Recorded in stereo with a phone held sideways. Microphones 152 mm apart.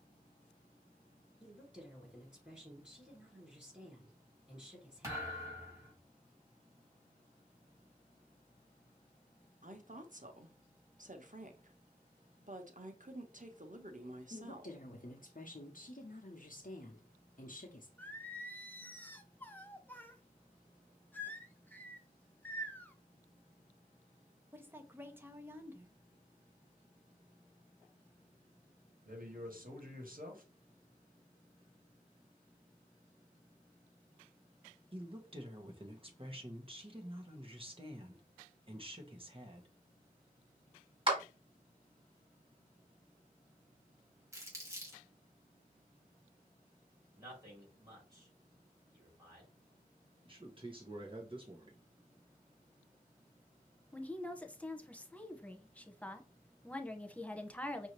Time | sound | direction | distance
1.4 | a woman speaking | 5° right (ahead or behind) | 3 m
5.0 | a thud | 20° right (ahead or behind) | 2.5 m
9.6 | a woman speaking | 60° right (ahead or behind) | 0.8 m
14.3 | a woman speaking | 60° left (ahead or behind) | 0.7 m
18.0 | singing | 10° left (ahead or behind) | 0.6 m
24.5 | a woman speaking | 15° right (ahead or behind) | 0.8 m
29.1 | a man speaking | 70° right (ahead or behind) | 1.5 m
34.9 | a woman speaking | 35° right (ahead or behind) | 1.1 m
41.1 | a clap | 35° right (ahead or behind) | 1.2 m
44.3 | crumpling | 20° right (ahead or behind) | 1.7 m
47.1 | a man speaking | 25° right (ahead or behind) | 4 m
50.2 | a man speaking | 35° right (ahead or behind) | 0.8 m
53.9 | a woman speaking | 10° left (ahead or behind) | 0.7 m